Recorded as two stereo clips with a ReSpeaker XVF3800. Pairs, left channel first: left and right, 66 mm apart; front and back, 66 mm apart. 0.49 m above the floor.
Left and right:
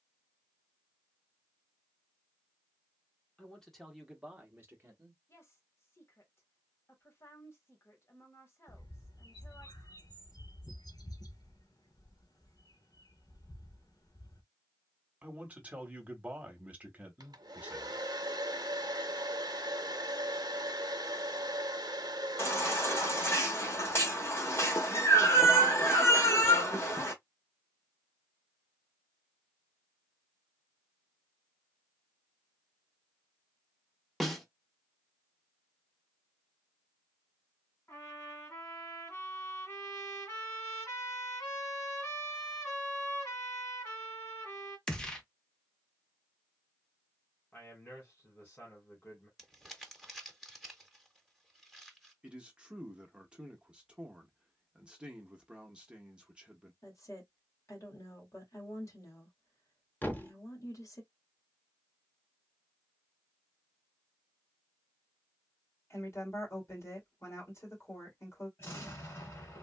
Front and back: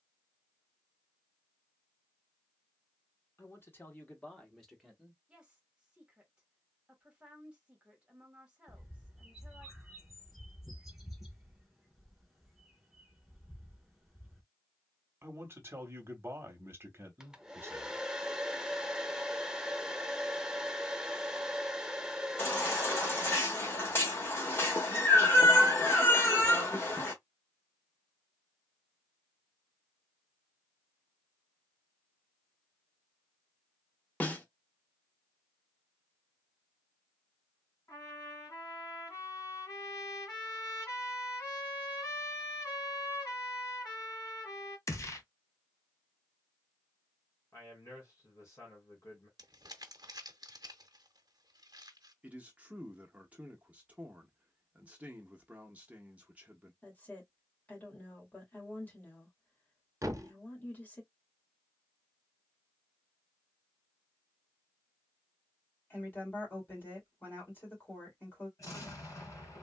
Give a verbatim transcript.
I want to tell you goodbye, Mister Kenton. Yes, secret. A profound secret among ourselves, until I... I want to tell you goodbye, Mister Kenton, he said. I am nurse to the son of the good man. It is true that her tunic was torn and stained with brown stains which had been... That's it. I don't know, but I want to know. I want you to say... Henry Dunbar opened it, went out into the court, and closed...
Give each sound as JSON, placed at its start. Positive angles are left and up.
{"t": 3.4, "sound": "a man speaking", "azimuth_deg": 20, "distance_m": 1.1}
{"t": 5.3, "sound": "a woman speaking", "azimuth_deg": 110, "distance_m": 1.3}
{"t": 8.7, "sound": "a bird", "azimuth_deg": 95, "distance_m": 0.9}
{"t": 15.2, "sound": "a man speaking", "azimuth_deg": -150, "distance_m": 1.0}
{"t": 17.2, "sound": "a hair dryer", "azimuth_deg": -100, "distance_m": 0.6}
{"t": 22.4, "sound": "a baby crying", "azimuth_deg": 45, "distance_m": 1.1}
{"t": 34.2, "sound": "a snare drum", "azimuth_deg": 5, "distance_m": 0.8}
{"t": 37.9, "sound": "a trumpet", "azimuth_deg": 35, "distance_m": 1.9}
{"t": 44.9, "sound": "a gunshot", "azimuth_deg": 15, "distance_m": 0.7}
{"t": 47.5, "sound": "a man speaking", "azimuth_deg": 30, "distance_m": 1.8}
{"t": 49.4, "sound": "crumpling", "azimuth_deg": 180, "distance_m": 0.8}
{"t": 52.2, "sound": "a man speaking", "azimuth_deg": -150, "distance_m": 0.7}
{"t": 56.8, "sound": "a woman speaking", "azimuth_deg": 65, "distance_m": 1.5}
{"t": 60.0, "sound": "a thud", "azimuth_deg": 150, "distance_m": 0.7}
{"t": 65.9, "sound": "a woman speaking", "azimuth_deg": 50, "distance_m": 2.0}
{"t": 68.6, "sound": "an explosion", "azimuth_deg": 35, "distance_m": 1.6}